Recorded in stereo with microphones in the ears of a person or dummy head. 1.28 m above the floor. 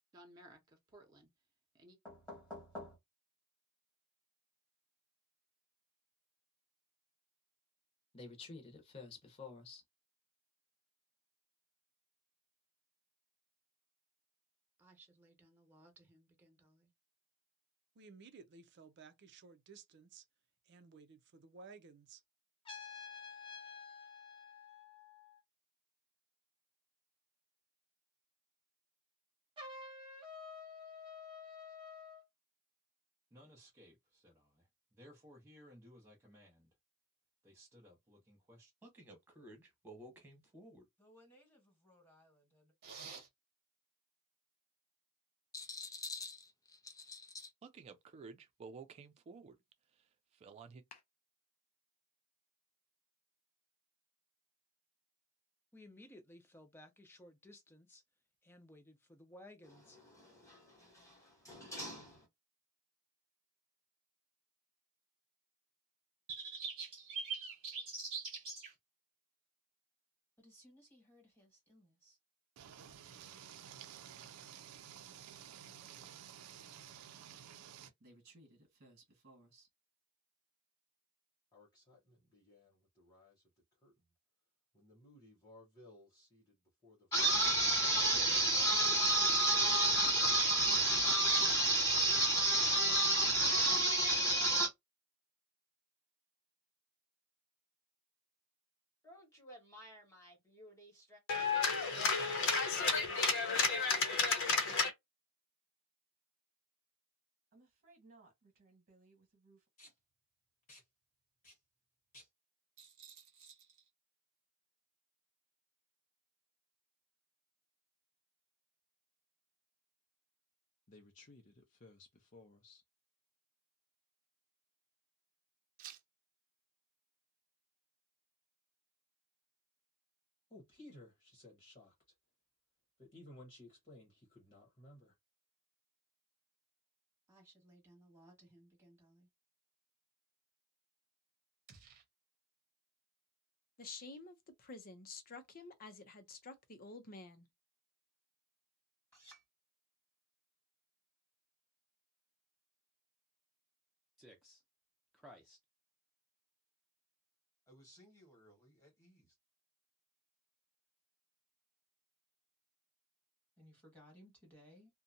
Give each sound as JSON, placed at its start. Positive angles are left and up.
{"t": 0.1, "sound": "a woman speaking", "side_deg": -20, "distance_m": 0.8}
{"t": 2.0, "sound": "knocking", "side_deg": 5, "distance_m": 1.5}
{"t": 8.1, "sound": "a man speaking", "side_deg": 35, "distance_m": 0.8}
{"t": 14.8, "sound": "a woman speaking", "side_deg": -10, "distance_m": 0.9}
{"t": 17.9, "sound": "a woman speaking", "side_deg": -55, "distance_m": 0.6}
{"t": 22.6, "sound": "a trumpet", "side_deg": 25, "distance_m": 0.7}
{"t": 29.6, "sound": "a trumpet", "side_deg": -25, "distance_m": 1.1}
{"t": 33.3, "sound": "a man speaking", "side_deg": -10, "distance_m": 1.0}
{"t": 38.8, "sound": "a man speaking", "side_deg": -10, "distance_m": 1.1}
{"t": 41.0, "sound": "a woman speaking", "side_deg": 15, "distance_m": 1.7}
{"t": 42.8, "sound": "a zipper", "side_deg": -50, "distance_m": 1.2}
{"t": 45.5, "sound": "a rattle", "side_deg": 20, "distance_m": 0.6}
{"t": 47.6, "sound": "a man speaking", "side_deg": -35, "distance_m": 0.5}
{"t": 50.9, "sound": "a clap", "side_deg": 35, "distance_m": 0.5}
{"t": 55.7, "sound": "a woman speaking", "side_deg": 15, "distance_m": 0.5}
{"t": 59.6, "sound": "a sliding door", "side_deg": 15, "distance_m": 1.1}
{"t": 66.3, "sound": "a bird", "side_deg": -35, "distance_m": 1.2}
{"t": 70.4, "sound": "a woman speaking", "side_deg": 15, "distance_m": 1.6}
{"t": 72.6, "sound": "boiling", "side_deg": -80, "distance_m": 0.5}
{"t": 78.0, "sound": "a man speaking", "side_deg": -45, "distance_m": 1.6}
{"t": 81.5, "sound": "a man speaking", "side_deg": 20, "distance_m": 0.8}
{"t": 87.1, "sound": "a scream", "side_deg": 20, "distance_m": 1.6}
{"t": 99.0, "sound": "a woman speaking", "side_deg": 15, "distance_m": 1.4}
{"t": 101.3, "sound": "a clap", "side_deg": 65, "distance_m": 0.8}
{"t": 107.5, "sound": "a woman speaking", "side_deg": -45, "distance_m": 1.6}
{"t": 109.8, "sound": "tape being pulled", "side_deg": 40, "distance_m": 1.1}
{"t": 112.8, "sound": "a rattle", "side_deg": -60, "distance_m": 1.2}
{"t": 120.9, "sound": "a man speaking", "side_deg": 45, "distance_m": 0.6}
{"t": 125.8, "sound": "tearing paper", "side_deg": -40, "distance_m": 0.6}
{"t": 130.5, "sound": "a man speaking", "side_deg": 30, "distance_m": 1.2}
{"t": 137.3, "sound": "a woman speaking", "side_deg": -10, "distance_m": 1.5}
{"t": 141.7, "sound": "a gunshot", "side_deg": -50, "distance_m": 0.8}
{"t": 143.8, "sound": "a woman speaking", "side_deg": 45, "distance_m": 0.6}
{"t": 149.1, "sound": "a clink", "side_deg": 10, "distance_m": 1.7}
{"t": 154.2, "sound": "a man speaking", "side_deg": 0, "distance_m": 0.6}
{"t": 157.7, "sound": "a man speaking", "side_deg": 20, "distance_m": 1.4}
{"t": 163.6, "sound": "a woman speaking", "side_deg": 10, "distance_m": 1.7}